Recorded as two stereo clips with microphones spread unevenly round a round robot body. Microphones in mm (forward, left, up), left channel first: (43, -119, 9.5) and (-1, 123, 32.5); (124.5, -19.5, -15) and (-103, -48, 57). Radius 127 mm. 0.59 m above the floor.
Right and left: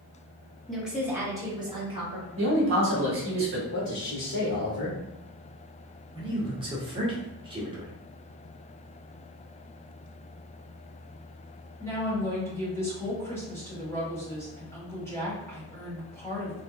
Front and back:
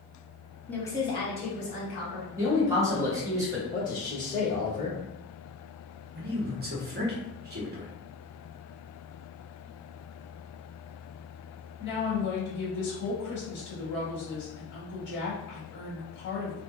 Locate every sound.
0.7 s a woman speaking: 5° right, 1.1 m; by 2.3 s 35° left, 1.9 m
2.4 s a man speaking: 95° left, 1.7 m
3.7 s a man speaking: 35° right, 1.6 m
6.2 s a man speaking: 155° left, 1.3 m
11.8 s a woman speaking: 5° right, 1.8 m